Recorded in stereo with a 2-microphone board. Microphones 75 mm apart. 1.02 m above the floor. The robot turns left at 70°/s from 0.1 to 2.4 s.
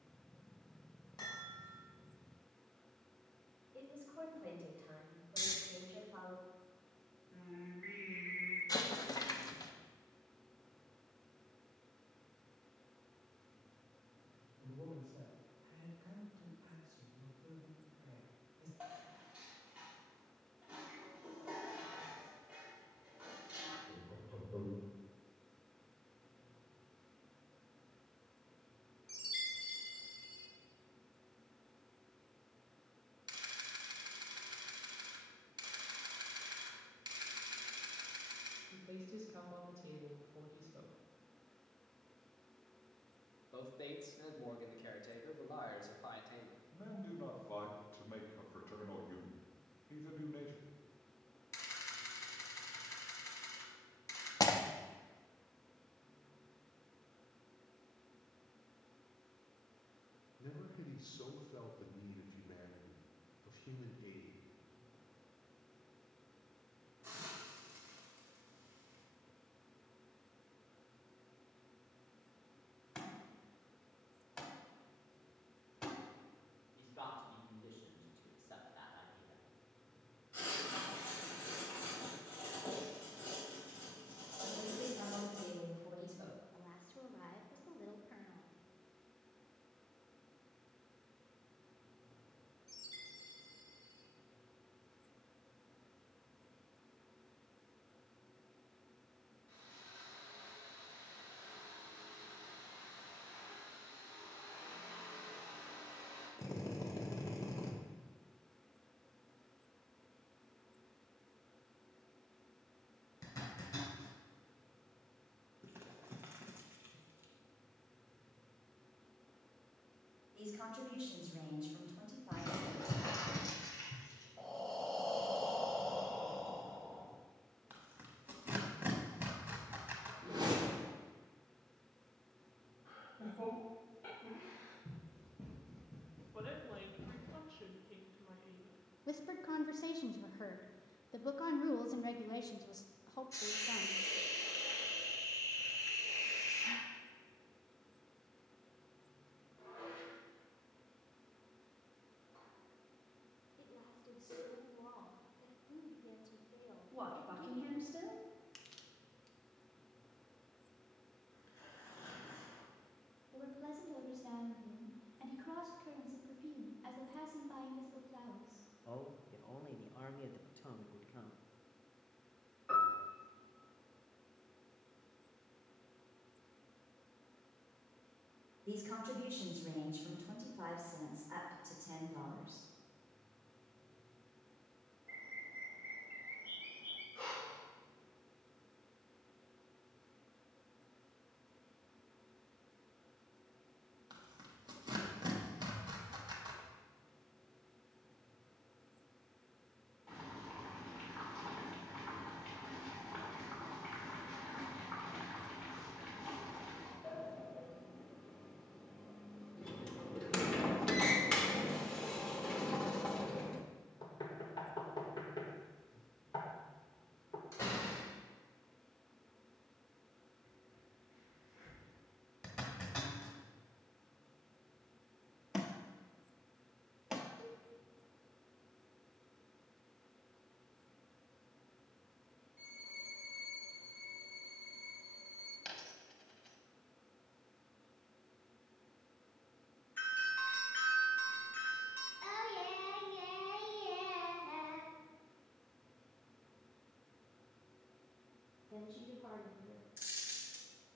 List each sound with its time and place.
1.2 s a chime: 100° left, 2.5 m; by 1.8 s 55° left, 2.5 m
3.7 s a woman speaking: 25° right (ahead or behind), 1.7 m
5.4 s snoring: 65° left (ahead or behind), 1.0 m
7.3 s singing: 15° left (ahead or behind), 3 m
8.7 s an explosion: 60° left (ahead or behind), 0.6 m
14.6 s a man speaking: 60° right (ahead or behind), 1.4 m
18.8 s dishes clattering: 10° right (ahead or behind), 1.6 m
23.9 s laughter: 5° right (ahead or behind), 2 m
29.1 s a chime: 5° left (ahead or behind), 2.5 m
33.3 s a camera shutter: 80° right, 0.8 m
38.7 s a woman speaking: 45° right (ahead or behind), 1.1 m
43.5 s a man speaking: 65° left (ahead or behind), 1.0 m
46.7 s a man speaking: 35° left (ahead or behind), 1.1 m
51.5 s a camera shutter: 45° left (ahead or behind), 1.2 m
54.4 s breaking glass: 55° left (ahead or behind), 0.5 m
60.4 s a man speaking: 75° left (ahead or behind), 0.7 m
67.0 s a hiss: 30° right (ahead or behind), 1.4 m
73.0 s a thud: 5° left (ahead or behind), 1.3 m
76.8 s a man speaking: 40° left (ahead or behind), 2 m
80.3 s writing: 30° left (ahead or behind), 2 m
84.4 s a woman speaking: 60° right (ahead or behind), 1.5 m
86.5 s a woman speaking: 20° left (ahead or behind), 0.9 m
92.7 s a chime: 60° left (ahead or behind), 0.9 m
99.5 s sawing: 30° left (ahead or behind), 1.9 m
106.4 s a drill: 45° left (ahead or behind), 0.9 m
113.2 s a zipper: 55° left (ahead or behind), 2.5 m
115.6 s crumpling: 35° right (ahead or behind), 0.8 m
120.3 s a woman speaking: 10° right (ahead or behind), 2 m
122.3 s crumpling: 55° left (ahead or behind), 2 m
124.4 s breathing: 5° left (ahead or behind), 0.8 m
127.7 s tearing paper: 30° right (ahead or behind), 1.0 m
130.2 s a whoosh: 70° right (ahead or behind), 1.2 m
132.8 s laughter: 30° left (ahead or behind), 1.9 m
134.8 s running footsteps: 15° right (ahead or behind), 1.8 m; by 137.3 s 40° left (ahead or behind), 1.2 m
136.3 s a woman speaking: 5° left (ahead or behind), 1.5 m
139.1 s a woman speaking: 60° left (ahead or behind), 0.5 m
143.3 s a hiss: 45° left (ahead or behind), 0.9 m
149.6 s dishes clattering: 25° left (ahead or behind), 2.5 m
153.6 s a woman speaking: 65° left (ahead or behind), 0.9 m
156.9 s a woman speaking: 25° right (ahead or behind), 1.5 m
158.6 s crushing: 5° left (ahead or behind), 0.6 m
161.3 s tearing paper: 35° left (ahead or behind), 1.5 m
163.3 s a woman speaking: 5° right (ahead or behind), 1.0 m
168.8 s a man speaking: 25° left (ahead or behind), 0.6 m
172.7 s a piano: 15° left (ahead or behind), 2 m
178.7 s a woman speaking: 30° right (ahead or behind), 1.1 m
185.1 s a bird: 30° right (ahead or behind), 0.7 m
187.2 s breathing: 15° left (ahead or behind), 2 m
194.1 s tearing paper: 80° right, 1.0 m
200.1 s boiling: 5° left (ahead or behind), 2.5 m
207.0 s a sliding door: 10° left (ahead or behind), 0.7 m
214.0 s knocking: 70° left (ahead or behind), 0.9 m
217.5 s a door slam: 35° left (ahead or behind), 2.5 m
220.4 s a crack: centre (ahead or behind), 2.5 m
222.4 s a zipper: 5° left (ahead or behind), 1.3 m
225.5 s a thud: 5° right (ahead or behind), 1.1 m
227.4 s a cowbell: 20° left (ahead or behind), 1.3 m
232.6 s a violin: 20° right (ahead or behind), 1.9 m
235.7 s a dropped coin: 5° left (ahead or behind), 0.8 m
240.0 s a doorbell: 25° left (ahead or behind), 1.2 m
242.2 s singing: 15° left (ahead or behind), 1.4 m
248.7 s a woman speaking: 10° left (ahead or behind), 1.9 m
250.0 s a dropped coin: 30° right (ahead or behind), 0.9 m